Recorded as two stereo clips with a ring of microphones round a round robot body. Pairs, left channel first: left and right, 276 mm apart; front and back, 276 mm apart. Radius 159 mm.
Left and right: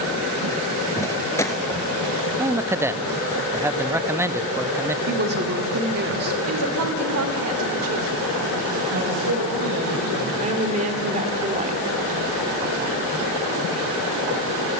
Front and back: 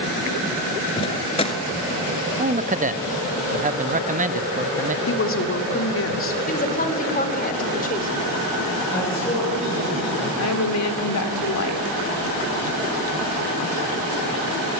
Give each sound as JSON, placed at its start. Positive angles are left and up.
{"t": 1.0, "sound": "footsteps", "azimuth_deg": 25, "distance_m": 0.6}
{"t": 2.4, "sound": "a man speaking", "azimuth_deg": -160, "distance_m": 0.6}
{"t": 5.1, "sound": "a woman speaking", "azimuth_deg": -35, "distance_m": 1.7}
{"t": 6.5, "sound": "a woman speaking", "azimuth_deg": -60, "distance_m": 2.5}
{"t": 8.9, "sound": "a man speaking", "azimuth_deg": -70, "distance_m": 9.5}
{"t": 10.4, "sound": "a woman speaking", "azimuth_deg": -25, "distance_m": 1.6}